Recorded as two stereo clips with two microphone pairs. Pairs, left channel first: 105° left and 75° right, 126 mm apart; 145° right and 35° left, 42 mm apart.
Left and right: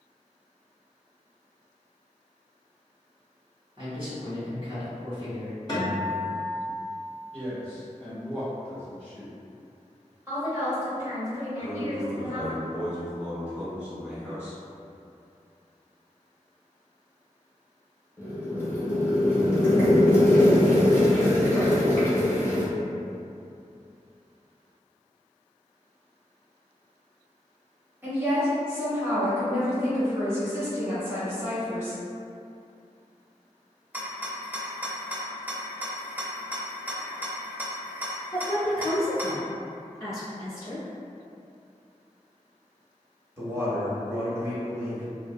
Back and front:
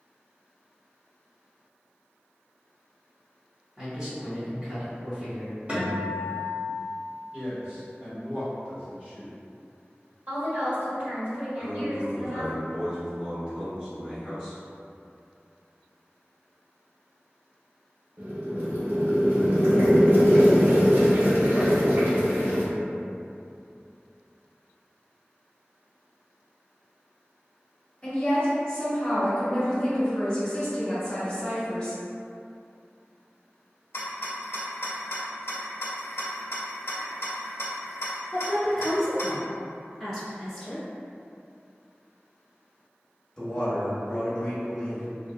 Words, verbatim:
I'm disappointed in cut a poor finger. All the dolls took turns putting their I ears to the remember mouth of. finding boys with long tongues in my house. And yet, somehow, I could never think of her as existing outside of Cypher's. But what becomes of them? Asked Esther. The water brought a green relief.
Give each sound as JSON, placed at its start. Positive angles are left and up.
{"t": 3.8, "sound": "a man speaking", "azimuth_deg": -35, "distance_m": 1.8}
{"t": 5.7, "sound": "a guitar", "azimuth_deg": 75, "distance_m": 1.1}
{"t": 7.3, "sound": "a man speaking", "azimuth_deg": 25, "distance_m": 1.6}
{"t": 10.3, "sound": "a woman speaking", "azimuth_deg": -5, "distance_m": 2.0}
{"t": 11.6, "sound": "a man speaking", "azimuth_deg": -5, "distance_m": 1.4}
{"t": 18.2, "sound": "boiling", "azimuth_deg": 35, "distance_m": 0.9}
{"t": 28.0, "sound": "a woman speaking", "azimuth_deg": -115, "distance_m": 1.1}
{"t": 33.9, "sound": "a rattle", "azimuth_deg": -150, "distance_m": 0.6}
{"t": 38.3, "sound": "a woman speaking", "azimuth_deg": 125, "distance_m": 0.8}
{"t": 43.4, "sound": "a man speaking", "azimuth_deg": -115, "distance_m": 1.0}